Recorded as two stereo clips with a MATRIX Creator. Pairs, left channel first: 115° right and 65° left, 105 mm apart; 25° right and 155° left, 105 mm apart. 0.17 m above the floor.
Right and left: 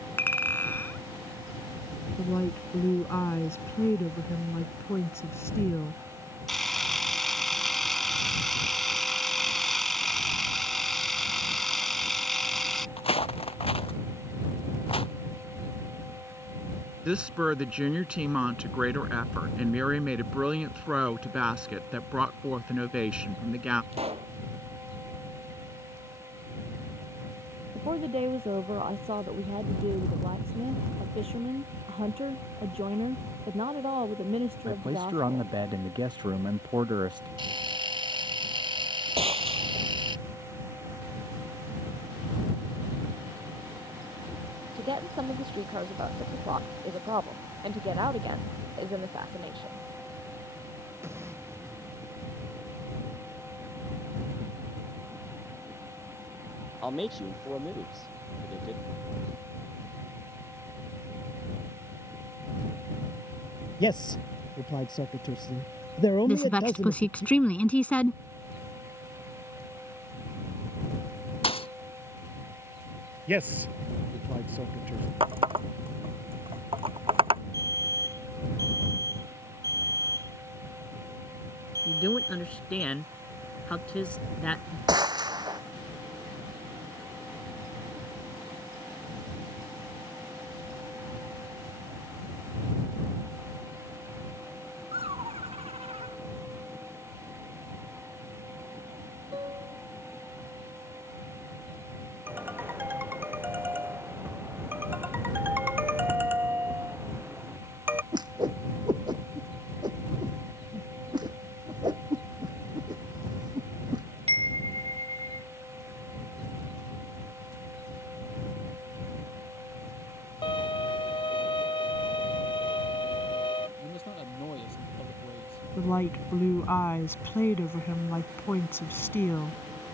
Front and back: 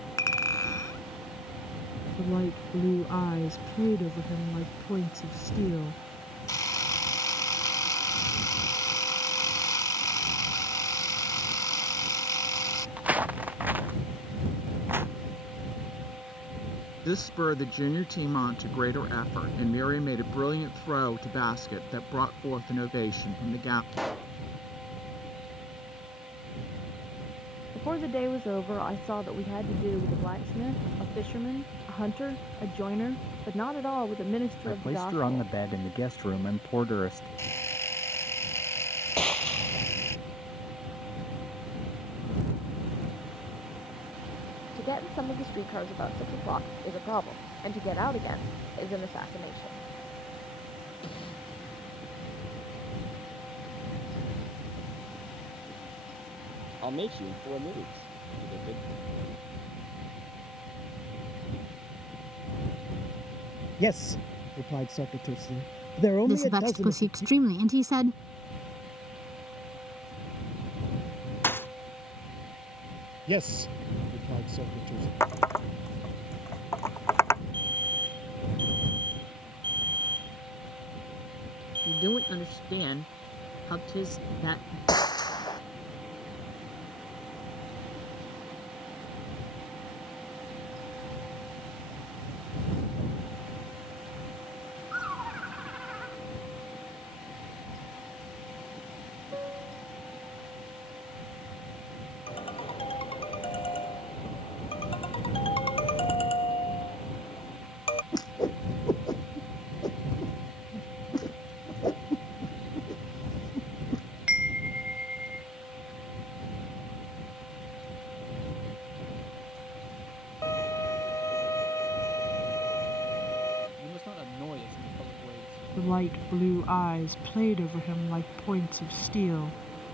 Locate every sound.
0.2 s a clink: 55° right
2.2 s a woman speaking: 65° right
6.5 s a camera shutter: 25° right
13.0 s footsteps: 125° right; by 15.1 s 135° right
17.1 s a woman speaking: 10° right
23.9 s a pop: 70° left
27.8 s a woman speaking: 55° left
34.6 s a man speaking: 25° left
37.4 s a camera shutter: 40° left
39.2 s a gunshot: 60° left
44.8 s a woman speaking: 30° left
51.0 s an explosion: 5° left
56.8 s a man speaking: 160° left
63.8 s a man speaking: 75° right
66.3 s a woman speaking: straight behind
71.4 s a thud: 90° right
73.3 s a man speaking: 140° left
75.2 s a running tap: 40° left
77.5 s a fire alarm: 120° left
81.8 s a man speaking: 40° right
84.9 s a gunshot: 20° left
94.9 s laughter: 80° left
99.3 s a piano: 100° left
102.3 s a ringtone: straight ahead
108.1 s a whoosh: 25° left
114.3 s a chime: 80° left
120.4 s a violin: 80° right
123.8 s a man speaking: 125° right
125.8 s a woman speaking: 75° right